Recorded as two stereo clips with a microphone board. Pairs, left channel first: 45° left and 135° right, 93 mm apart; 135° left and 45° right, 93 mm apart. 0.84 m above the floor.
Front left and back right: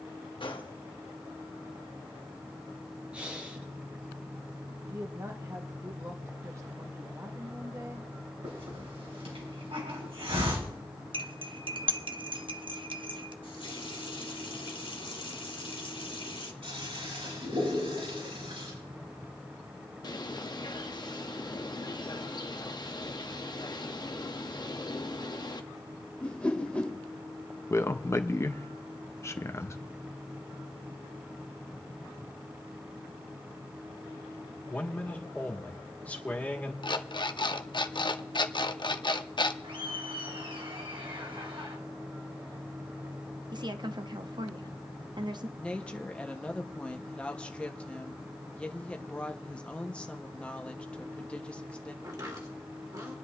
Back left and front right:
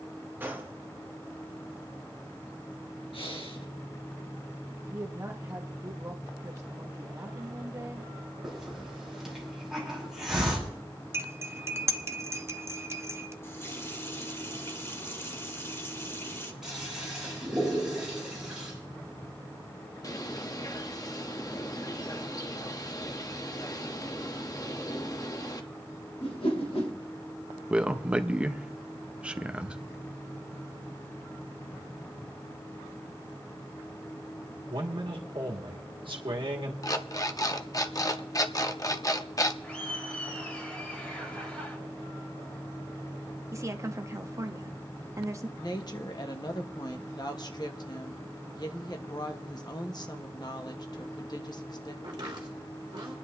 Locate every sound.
0.4 s a gunshot: 25° left, 1.1 m
3.1 s breathing: 150° left, 2.5 m
4.8 s a woman speaking: 90° right, 1.3 m
8.4 s a hiss: 130° right, 4.5 m
11.1 s cutlery clinking: 105° right, 0.8 m
13.4 s a running tap: 75° left, 1.8 m
16.6 s a toilet flushing: 130° right, 9.5 m
20.0 s a bird: 85° left, 0.9 m
26.2 s a whoosh: 125° left, 1.5 m
27.7 s a man speaking: 25° left, 0.8 m
34.7 s a man speaking: 25° right, 1.8 m
36.8 s an alarm clock: 85° left, 0.6 m
39.6 s laughter: 145° right, 4 m
43.5 s a woman speaking: 100° right, 0.9 m
45.6 s a woman speaking: 120° left, 1.1 m
52.0 s chopping: 85° right, 2.5 m